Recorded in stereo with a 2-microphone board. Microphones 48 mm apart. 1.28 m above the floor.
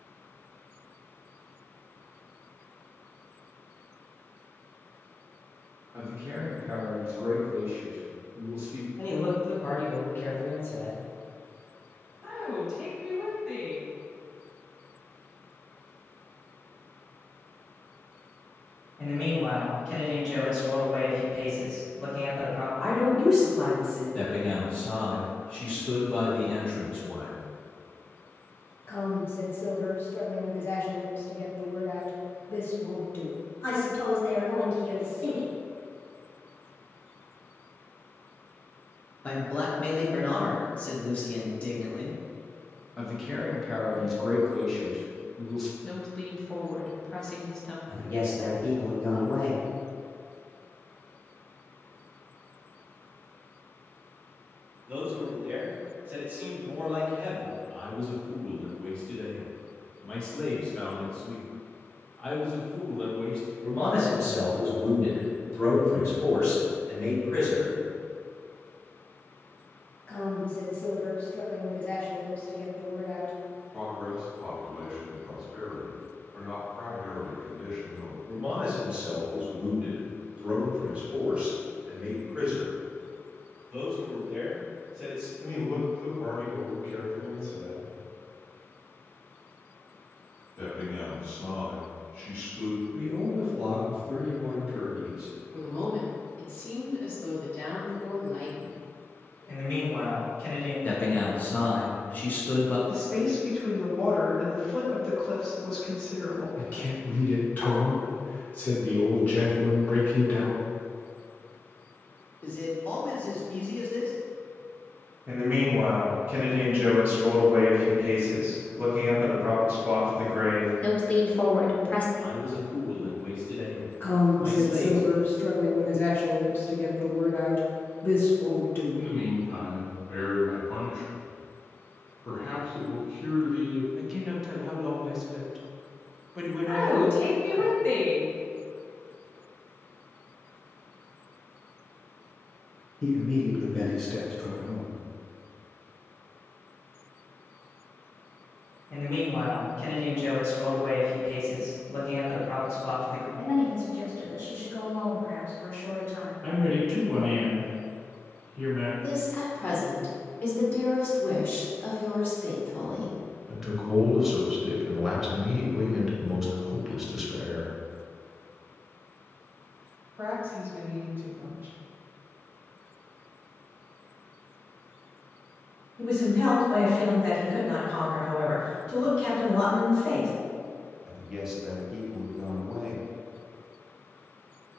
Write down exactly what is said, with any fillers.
Uh, the carrying power of these great glaciers will speak. And he looked the party over carefully and said, Oh, take me with thee. In the meanwhile, Kennedy and Jonas strolled away a few paces, looking up at a I problem. don't use clowns. Stepping outside, she stood by the entranceway. Come, said Silver, struggling with his ashen lips to get the word out. This won't do. I suppose they are going to hear the singing. By blackmailing Bernard, said Lucien indignantly. Of the carrying power of these great glaciers, we will. Sp- Don't lean forward, pressing his tone. I guess their people have gone away. Those who were there said it seemed more like heaven. I was a fool that wasted air. My slaves found it sweet. I was a fool that wasted. Romanus himself was wounded, thrown from his horse, and made prisoner. Come, said Silver, struggling with his ashen lips to get the word out. Progress, population, and prosperity are not primarily conditioned on. Romanus himself was wounded, thrown from his horse, and made prisoner. Those who were there said it's. And he looked the party over carefully and said, Stepping outside, she stood. We owned a flock of thirty-one turkeys. For the moment, it seemed as though the downpour lightened. In the meanwhile, Kennedy and Stepping outside, she stood by. The space between the water and the foot of the cliffs was considerable. I can't read it, Tom, said the old gentleman, breaking down. Is it always as easy as this? In the meanwhile, Kennedy and Jonas strolled away a few paces, looking up at a proper spot for the grave. Don't lean forward. Press. I was a fool that wasted air. Come, My said slaves. Silver, struggling with his ashen lips to get the word out. This won't do. In the meantime, bear thy punishment. Perhaps it will cure thee of. I cannot tell how long I slept. But when I Oh, woke, take me I... with thee. He immediately bent his steps toward home. In the meanwhile, Kennedy and Jonas strolled away a few paces, looking up at a proper spot for the grave. I might even suggested that she should go alone, perhaps, for a shorter time. I'm ready too when I am. Here, Matt. This, at present, is the dearest wish of yours faithfully. And took hold of Soap Stick and lapsed immediately into the most hopeless despair. Perhaps he's been eating too much. He was impelled by a feeling that he could not conquer, however, to look Captain Lawton in the face. I guess their people have gone away.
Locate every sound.
5.9 s a man speaking: 80° right, 0.7 m
9.0 s a man speaking: 50° left (ahead or behind), 0.7 m
12.2 s a woman speaking: centre (ahead or behind), 1.5 m
19.0 s a man speaking: 5° left (ahead or behind), 1.2 m
22.8 s a woman speaking: 5° right (ahead or behind), 1.2 m
24.1 s a man speaking: 20° left (ahead or behind), 1.1 m
28.9 s a woman speaking: 45° left (ahead or behind), 0.5 m
33.6 s a woman speaking: 60° left (ahead or behind), 1.7 m
39.2 s a man speaking: 25° left (ahead or behind), 0.6 m
43.0 s a man speaking: centre (ahead or behind), 0.7 m
45.8 s a woman speaking: 15° left (ahead or behind), 0.7 m
47.9 s a man speaking: 55° left (ahead or behind), 1.2 m
54.9 s a man speaking: 40° right (ahead or behind), 0.8 m
57.7 s a man speaking: 15° left (ahead or behind), 0.8 m
63.6 s a man speaking: 75° left (ahead or behind), 1.3 m
70.1 s a woman speaking: 30° left (ahead or behind), 0.9 m
73.7 s a man speaking: 20° right (ahead or behind), 0.9 m
78.3 s a man speaking: 25° right (ahead or behind), 1.0 m
83.7 s a man speaking: 5° right (ahead or behind), 1.4 m
85.4 s a man speaking: 60° left (ahead or behind), 1.2 m
90.6 s a man speaking: 45° left (ahead or behind), 1.5 m
92.9 s a man speaking: 10° right (ahead or behind), 1.6 m
95.5 s a woman speaking: 45° left (ahead or behind), 1.1 m
99.5 s a man speaking: 70° left (ahead or behind), 1.7 m
100.8 s a man speaking: 35° left (ahead or behind), 0.6 m
102.9 s a woman speaking: 10° left (ahead or behind), 1.4 m
106.6 s a man speaking: 35° left (ahead or behind), 1.0 m
112.4 s a man speaking: 35° left (ahead or behind), 0.5 m
115.3 s a man speaking: 40° right (ahead or behind), 0.6 m
120.8 s a woman speaking: 30° left (ahead or behind), 0.5 m
122.2 s a man speaking: 85° left, 1.1 m
124.0 s a woman speaking: 50° left (ahead or behind), 0.7 m
128.9 s a man speaking: 55° left (ahead or behind), 0.7 m
134.0 s a woman speaking: 10° right (ahead or behind), 0.5 m
136.7 s a woman speaking: 45° left (ahead or behind), 0.9 m
143.0 s a man speaking: 10° left (ahead or behind), 0.5 m
148.9 s a man speaking: 60° left (ahead or behind), 0.8 m
153.4 s a woman speaking: 75° left (ahead or behind), 0.9 m
156.4 s a man speaking: 5° left (ahead or behind), 1.4 m
159.0 s a woman speaking: 50° left (ahead or behind), 0.7 m
163.5 s a man speaking: 5° right (ahead or behind), 0.6 m
170.2 s a woman speaking: 45° right (ahead or behind), 0.6 m
176.0 s a woman speaking: 60° left (ahead or behind), 1.8 m
181.0 s a man speaking: 10° right (ahead or behind), 0.6 m